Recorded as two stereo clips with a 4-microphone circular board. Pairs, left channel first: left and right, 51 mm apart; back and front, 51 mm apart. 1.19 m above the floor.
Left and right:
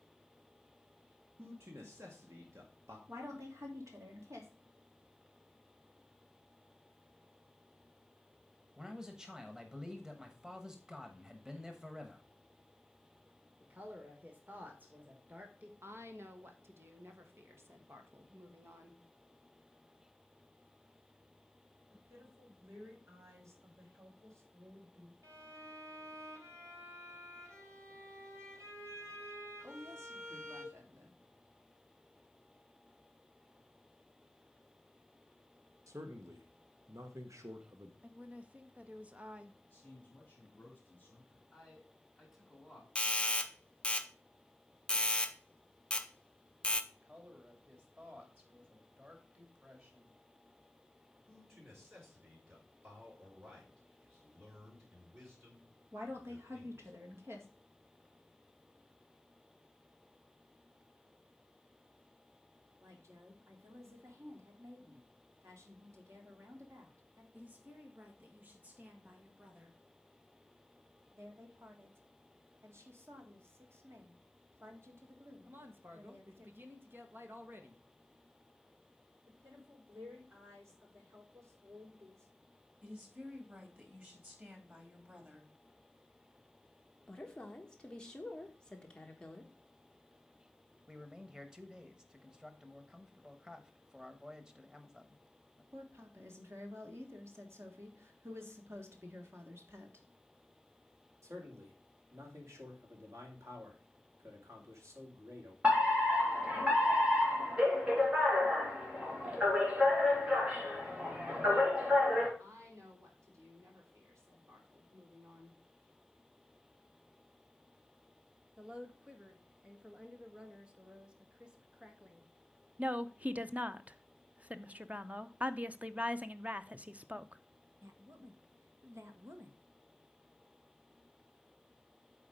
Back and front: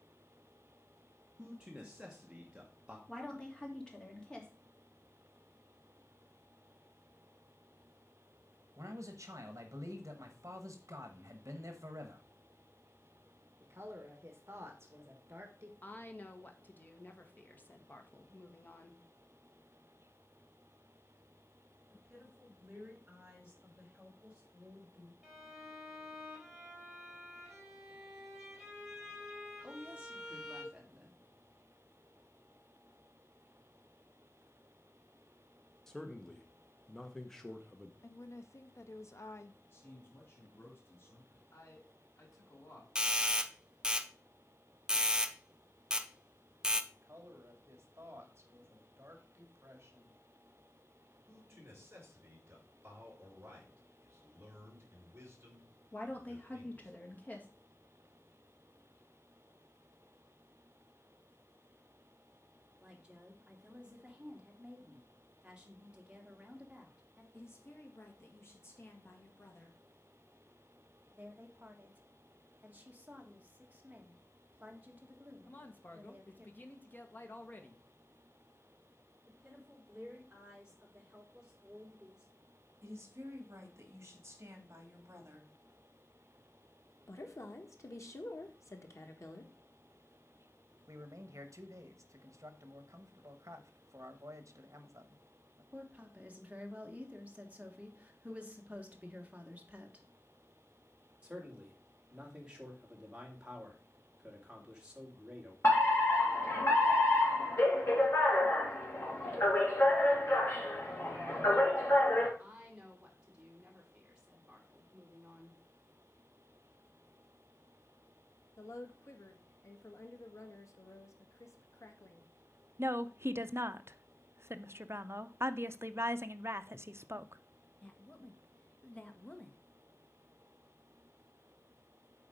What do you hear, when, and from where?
1.4 s a man speaking: 70° right, 1.3 m
3.1 s a woman speaking: 105° right, 2.5 m
8.8 s a man speaking: 10° right, 1.1 m
13.6 s a woman speaking: 35° right, 1.5 m
15.8 s a woman speaking: 125° right, 1.2 m
21.9 s a woman speaking: 65° right, 4.5 m
25.2 s a violin: 80° right, 4 m
29.6 s a woman speaking: 70° right, 2 m
35.9 s a man speaking: 100° right, 0.8 m
38.0 s a woman speaking: 155° right, 0.9 m
39.6 s a man speaking: 150° left, 2.5 m
41.5 s a man speaking: straight behind, 4 m
43.0 s a doorbell: 55° left, 0.6 m
46.9 s a woman speaking: 35° right, 2.5 m
51.3 s a man speaking: 50° right, 3.5 m
55.9 s a woman speaking: 120° right, 2 m
62.8 s a woman speaking: 70° right, 2 m
67.3 s a woman speaking: 145° right, 1.7 m
71.1 s a woman speaking: 60° right, 1.6 m
75.5 s a man speaking: 130° right, 1.3 m
79.3 s a woman speaking: 70° right, 4.5 m
82.8 s a woman speaking: 35° right, 2.5 m
87.1 s a woman speaking: 165° left, 1.4 m
90.9 s a man speaking: 15° right, 1.1 m
95.7 s a woman speaking: 60° right, 1.5 m
101.2 s a man speaking: 70° right, 2.5 m
105.6 s a fire alarm: 155° right, 2.5 m
112.4 s a woman speaking: 70° right, 3 m
118.6 s a woman speaking: 160° right, 1.3 m
122.8 s a woman speaking: 30° right, 0.5 m
127.8 s a woman speaking: 115° right, 1.1 m